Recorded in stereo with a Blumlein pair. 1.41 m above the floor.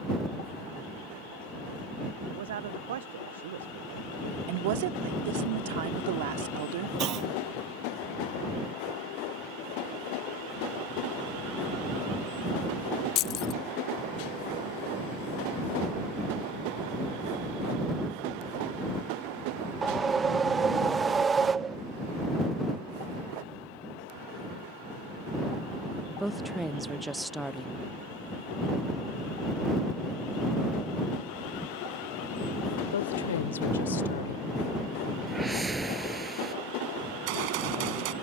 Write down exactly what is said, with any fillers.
It was out of the question, she whispered. And was it like this in the time of the last elder? Both trains were just starting. Both trains were just starting.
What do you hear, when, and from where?
2.3 s a man speaking: 60° right
4.5 s a woman speaking: 50° right
7.0 s a clunk: 35° right
13.2 s keys jangling: 35° left
19.8 s a whoosh: 15° right
26.2 s a woman speaking: 5° right
32.9 s a woman speaking: 65° left
35.3 s a whoosh: 10° right
37.1 s a gunshot: 45° right